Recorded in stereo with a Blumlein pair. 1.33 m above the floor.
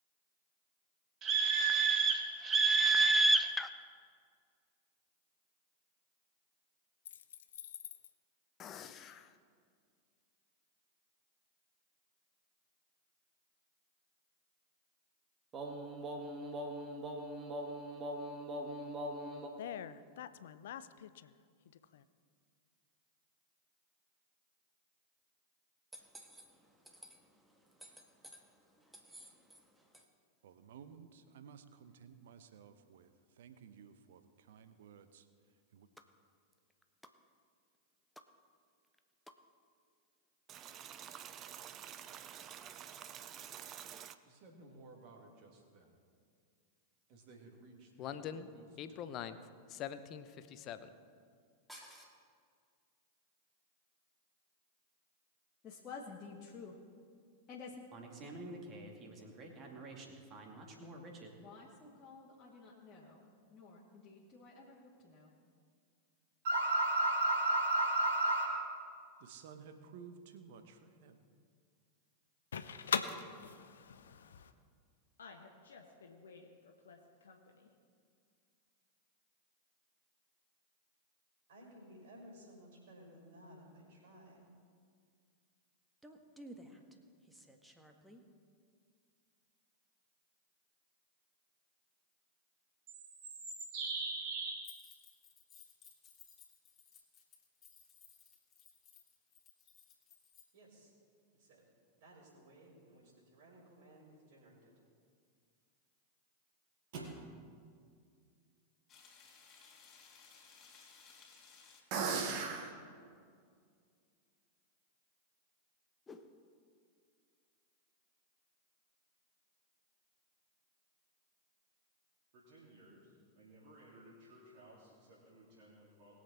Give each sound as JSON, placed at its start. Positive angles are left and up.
{"t": 1.2, "sound": "a scream", "azimuth_deg": -30, "distance_m": 2.5}
{"t": 7.0, "sound": "keys jangling", "azimuth_deg": 60, "distance_m": 0.5}
{"t": 8.6, "sound": "a gunshot", "azimuth_deg": 30, "distance_m": 0.6}
{"t": 15.5, "sound": "singing", "azimuth_deg": -25, "distance_m": 1.7}
{"t": 19.6, "sound": "a woman speaking", "azimuth_deg": 60, "distance_m": 0.5}
{"t": 25.9, "sound": "cutlery clinking", "azimuth_deg": -5, "distance_m": 1.3}
{"t": 30.4, "sound": "a man speaking", "azimuth_deg": -60, "distance_m": 0.8}
{"t": 36.0, "sound": "a pop", "azimuth_deg": 0, "distance_m": 0.8}
{"t": 40.5, "sound": "boiling", "azimuth_deg": -30, "distance_m": 0.5}
{"t": 44.2, "sound": "a man speaking", "azimuth_deg": -45, "distance_m": 2.5}
{"t": 48.0, "sound": "a man speaking", "azimuth_deg": 35, "distance_m": 0.8}
{"t": 51.7, "sound": "dishes clattering", "azimuth_deg": -5, "distance_m": 2.0}
{"t": 55.6, "sound": "a woman speaking", "azimuth_deg": 30, "distance_m": 1.5}
{"t": 57.9, "sound": "a man speaking", "azimuth_deg": -30, "distance_m": 2.5}
{"t": 61.4, "sound": "a woman speaking", "azimuth_deg": 20, "distance_m": 2.0}
{"t": 66.5, "sound": "an alarm", "azimuth_deg": -55, "distance_m": 6.0}
{"t": 69.2, "sound": "a woman speaking", "azimuth_deg": -55, "distance_m": 1.2}
{"t": 72.5, "sound": "a door slam", "azimuth_deg": 65, "distance_m": 0.6}
{"t": 75.2, "sound": "a woman speaking", "azimuth_deg": 70, "distance_m": 1.1}
{"t": 81.5, "sound": "a woman speaking", "azimuth_deg": -60, "distance_m": 6.0}
{"t": 86.0, "sound": "a woman speaking", "azimuth_deg": -5, "distance_m": 1.5}
{"t": 92.9, "sound": "a bird", "azimuth_deg": -50, "distance_m": 4.0}
{"t": 94.6, "sound": "keys jangling", "azimuth_deg": 25, "distance_m": 3.0}
{"t": 100.5, "sound": "a man speaking", "azimuth_deg": -60, "distance_m": 5.0}
{"t": 106.9, "sound": "a thud", "azimuth_deg": -50, "distance_m": 4.0}
{"t": 108.9, "sound": "frying", "azimuth_deg": 30, "distance_m": 3.5}
{"t": 111.9, "sound": "a gunshot", "azimuth_deg": -40, "distance_m": 1.5}
{"t": 116.1, "sound": "a whoosh", "azimuth_deg": 15, "distance_m": 0.9}
{"t": 122.3, "sound": "a man speaking", "azimuth_deg": -55, "distance_m": 3.5}